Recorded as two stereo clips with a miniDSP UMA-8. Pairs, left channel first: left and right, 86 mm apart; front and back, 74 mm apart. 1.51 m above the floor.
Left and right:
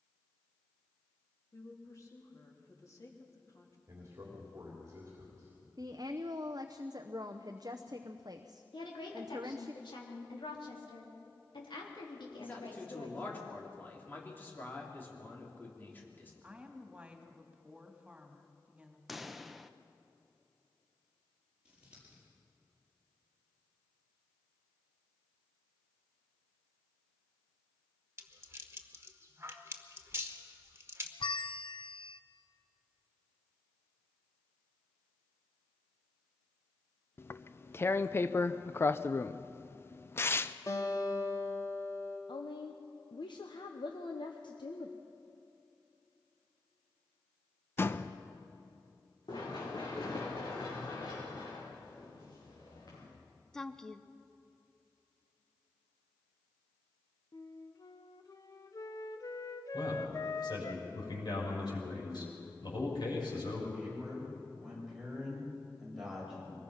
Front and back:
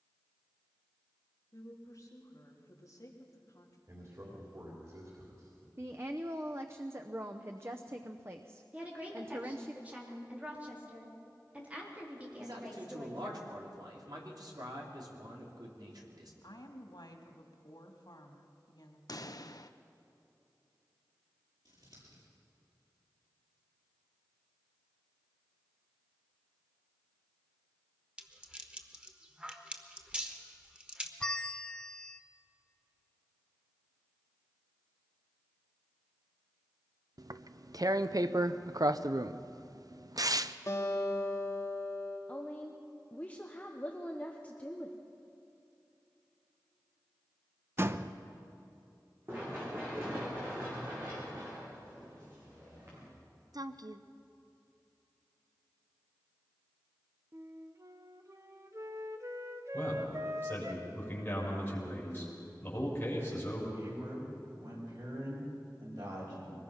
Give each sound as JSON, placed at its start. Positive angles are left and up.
{"t": 1.5, "sound": "a woman speaking", "azimuth_deg": 40, "distance_m": 3.5}
{"t": 3.9, "sound": "a man speaking", "azimuth_deg": -140, "distance_m": 3.5}
{"t": 5.8, "sound": "a woman speaking", "azimuth_deg": -125, "distance_m": 0.7}
{"t": 8.7, "sound": "a woman speaking", "azimuth_deg": 110, "distance_m": 4.0}
{"t": 12.4, "sound": "a man speaking", "azimuth_deg": 155, "distance_m": 3.5}
{"t": 16.4, "sound": "a woman speaking", "azimuth_deg": -15, "distance_m": 2.5}
{"t": 19.1, "sound": "a pop", "azimuth_deg": -5, "distance_m": 0.7}
{"t": 21.6, "sound": "scissors", "azimuth_deg": -165, "distance_m": 7.5}
{"t": 28.2, "sound": "a rattle", "azimuth_deg": -115, "distance_m": 1.3}
{"t": 31.2, "sound": "a bell", "azimuth_deg": 80, "distance_m": 0.7}
{"t": 37.2, "sound": "tearing paper", "azimuth_deg": 150, "distance_m": 0.5}
{"t": 40.7, "sound": "a guitar", "azimuth_deg": 40, "distance_m": 2.0}
{"t": 42.3, "sound": "a woman speaking", "azimuth_deg": 70, "distance_m": 1.1}
{"t": 47.8, "sound": "a door slam", "azimuth_deg": 140, "distance_m": 0.6}
{"t": 49.3, "sound": "running footsteps", "azimuth_deg": 120, "distance_m": 5.5}
{"t": 53.5, "sound": "a woman speaking", "azimuth_deg": 175, "distance_m": 0.6}
{"t": 57.3, "sound": "a flute", "azimuth_deg": 135, "distance_m": 1.0}
{"t": 59.7, "sound": "a man speaking", "azimuth_deg": 60, "distance_m": 6.5}
{"t": 63.7, "sound": "a man speaking", "azimuth_deg": -175, "distance_m": 7.5}